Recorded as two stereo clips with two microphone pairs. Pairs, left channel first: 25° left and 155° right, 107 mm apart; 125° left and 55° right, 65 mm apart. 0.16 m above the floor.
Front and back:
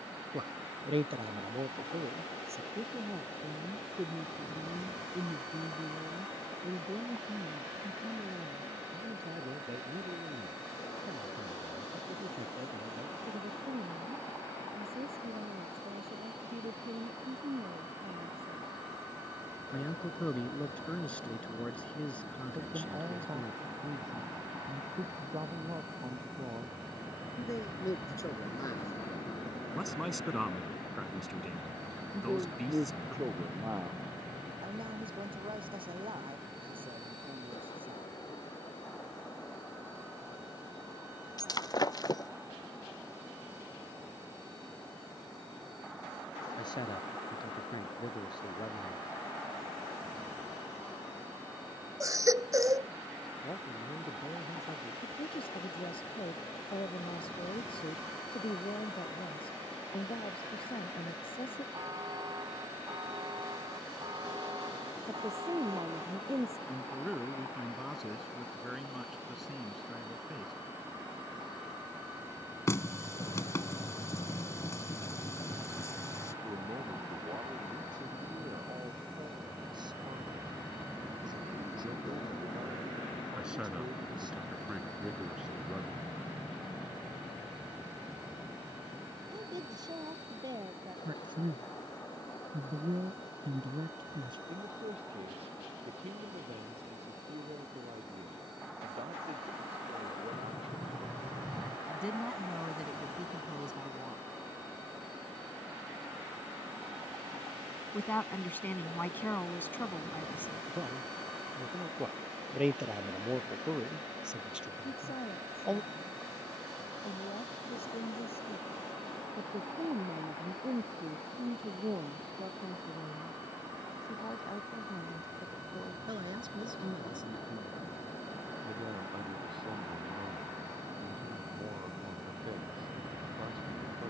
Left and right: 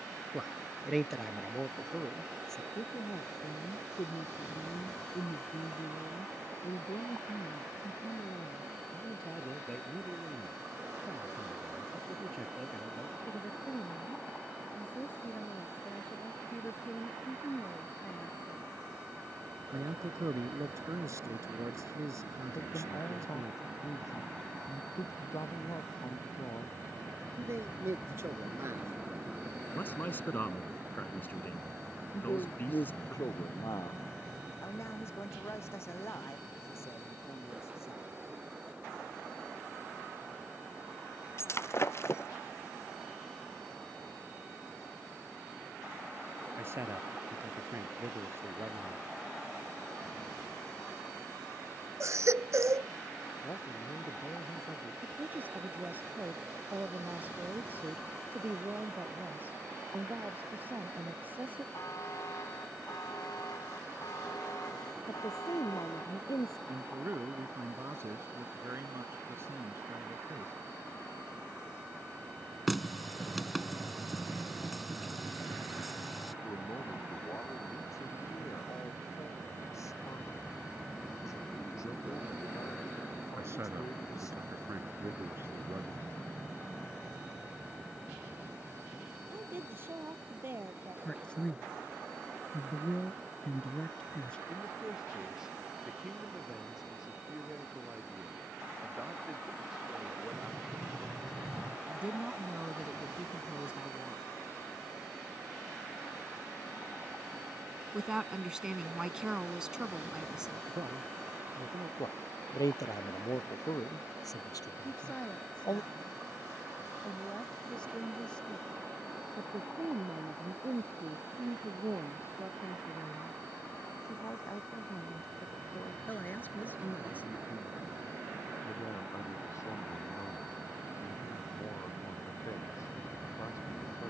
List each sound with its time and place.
0.3 s a man speaking: 135° right; by 2.6 s 155° right
2.8 s a woman speaking: 130° left
8.9 s a man speaking: 155° right
13.3 s a woman speaking: 170° right
19.7 s a man speaking: 50° right
22.5 s a man speaking: 150° left
27.4 s a man speaking: 25° right
29.7 s a man speaking: 115° left
32.1 s a man speaking: 145° left
34.6 s a man speaking: 170° left
41.4 s breaking glass: 75° left
46.6 s a man speaking: 15° right
52.0 s a baby crying: 95° right
53.4 s a man speaking: 85° left
55.0 s a woman speaking: straight ahead
61.7 s a buzzer: 155° left
65.1 s a woman speaking: 145° left
66.7 s a man speaking: 70° right
72.7 s a running tap: 30° left
76.4 s a man speaking: 160° left
83.4 s a man speaking: 75° right
89.3 s a woman speaking: 110° right
91.0 s a man speaking: 170° right
94.5 s a man speaking: 135° right
100.3 s a sliding door: 170° left
101.9 s a woman speaking: 90° right
107.9 s a woman speaking: straight ahead
110.7 s a man speaking: 80° right
112.0 s a man speaking: 125° left
114.8 s a woman speaking: 50° left
119.4 s a woman speaking: 110° right
122.6 s a woman speaking: 85° left
126.1 s a man speaking: straight behind
128.6 s a man speaking: 160° left